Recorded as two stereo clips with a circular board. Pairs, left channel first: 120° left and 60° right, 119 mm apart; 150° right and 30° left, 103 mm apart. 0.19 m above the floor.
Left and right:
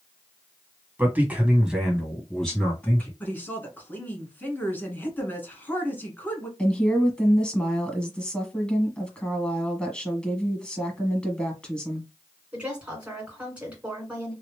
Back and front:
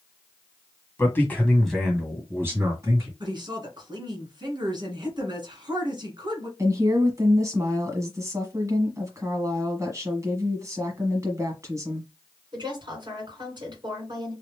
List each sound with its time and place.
1.0 s a man speaking: 120° right, 1.6 m; by 3.1 s 50° left, 1.9 m
3.2 s a woman speaking: 50° left, 1.7 m
6.6 s a woman speaking: 45° left, 1.4 m
12.5 s a woman speaking: 15° left, 2.5 m